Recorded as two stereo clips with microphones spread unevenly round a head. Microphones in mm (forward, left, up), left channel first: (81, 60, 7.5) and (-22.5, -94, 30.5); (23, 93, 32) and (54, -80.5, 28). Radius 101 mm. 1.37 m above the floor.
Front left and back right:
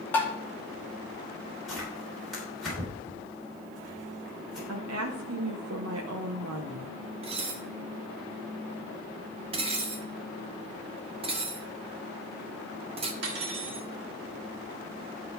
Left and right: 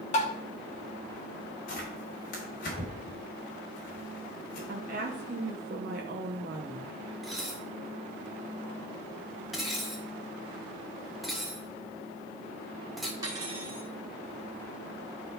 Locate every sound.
0.1 s tapping: 140° left, 1.0 m
1.7 s tearing paper: 150° left, 3.5 m
4.7 s a woman speaking: 125° right, 0.8 m
7.2 s dishes clattering: 170° right, 0.8 m
13.2 s cutlery clinking: 155° right, 1.8 m